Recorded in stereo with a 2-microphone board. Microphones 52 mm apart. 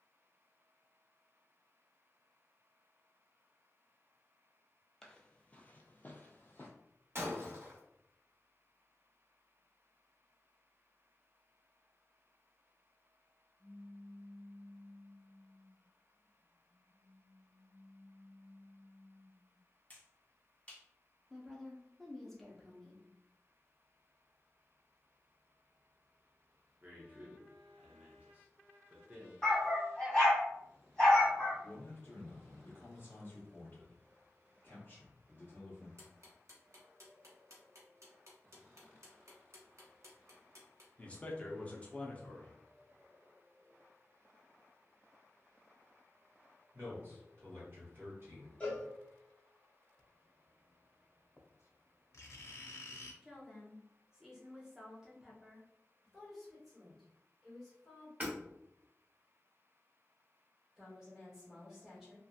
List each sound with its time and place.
5.0 s footsteps: 10° left (ahead or behind), 0.6 m; by 6.7 s 35° left (ahead or behind), 0.8 m
7.2 s breaking glass: 50° right (ahead or behind), 0.9 m
13.6 s a pop: 20° right (ahead or behind), 1.0 m
19.9 s a finger snap: 25° left (ahead or behind), 1.3 m
21.3 s a woman speaking: 5° left (ahead or behind), 0.7 m
26.8 s a man speaking: 30° right (ahead or behind), 0.7 m
29.4 s a dog barking: 15° left (ahead or behind), 1.6 m
31.6 s a man speaking: 35° left (ahead or behind), 1.2 m
36.0 s ticking: 75° right (ahead or behind), 0.9 m
41.0 s a man speaking: 25° left (ahead or behind), 0.7 m
46.7 s a man speaking: 45° right (ahead or behind), 1.8 m
48.6 s a cowbell: 25° left (ahead or behind), 1.1 m
50.0 s writing: 65° left (ahead or behind), 0.6 m
53.2 s a woman speaking: 10° right (ahead or behind), 0.7 m
56.0 s a woman speaking: 5° left (ahead or behind), 1.7 m
58.2 s hammering: 30° right (ahead or behind), 1.2 m
60.8 s a woman speaking: 10° right (ahead or behind), 1.3 m